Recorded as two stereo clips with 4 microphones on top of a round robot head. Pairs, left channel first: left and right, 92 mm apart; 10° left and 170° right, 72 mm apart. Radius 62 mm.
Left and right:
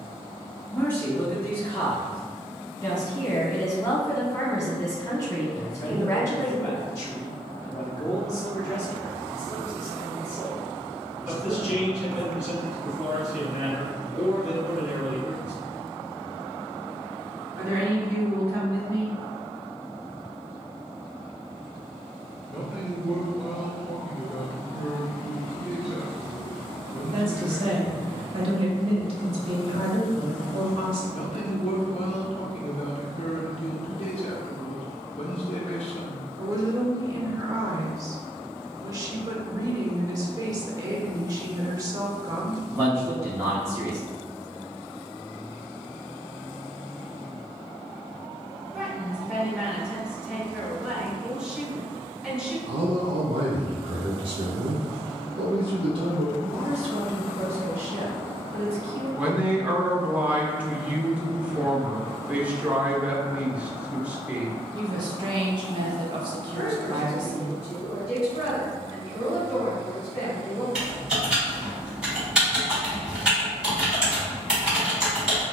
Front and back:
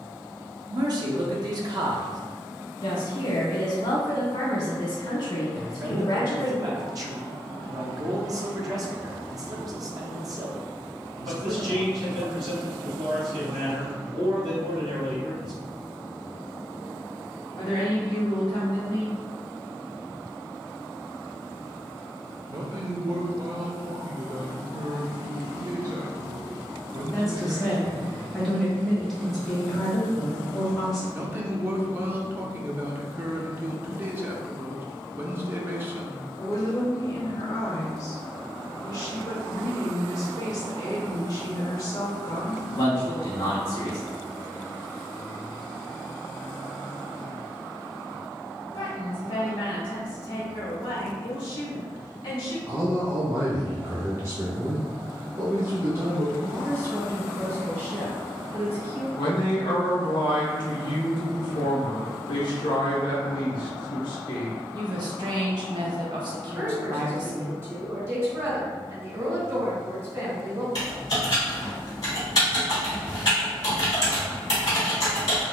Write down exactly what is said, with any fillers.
Marcy, look at these cows. Just here, it is well for the farmers of this country to congratulate them. Gold and silver dressing slips the same and silver. But this change had been presented to the Florence in a manner more than ordinarily earnest. Are there any of you who will come with me? Nothing worthwhile talking about. That's to say, I don't admit it's being private or possible. Nothing worthwhile talking about occurred until two days afterwards, Wednesday by sun. Or the look in her eyes. Was she but reading in his face the egg which she had herself done? Lunch looked in non-seriously. If any man attempts to take her away, he'll shoot her. And shoot her. Allah Almighty, cried disturbingly. Only through the time of the first one in the personal ship. But it's cute. When they are obliged to yield to the former, they strive at least to escape. You've a strange method of security privacy. Or Dick's brother, and the Earl of Dorincourt's family will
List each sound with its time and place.
0.7 s a man speaking: 160° left, 0.8 m
2.8 s a woman speaking: 20° left, 1.1 m
5.5 s a man speaking: 150° left, 0.8 m
11.2 s a man speaking: 170° right, 2.0 m
17.6 s a woman speaking: 50° right, 1.2 m
22.5 s a man speaking: 175° right, 0.6 m
27.1 s a woman speaking: 75° right, 1.3 m
31.1 s a man speaking: 130° left, 0.7 m
36.4 s a woman speaking: 40° right, 0.9 m
42.7 s a man speaking: 30° right, 0.7 m
48.7 s a woman speaking: 10° right, 1.6 m
52.7 s a man speaking: 115° right, 0.6 m
56.4 s a woman speaking: 110° right, 1.0 m
59.2 s a man speaking: 15° right, 0.9 m
64.7 s a woman speaking: 135° right, 0.7 m
66.5 s a woman speaking: 145° left, 1.9 m
70.8 s typing on a keyboard: 15° right, 1.7 m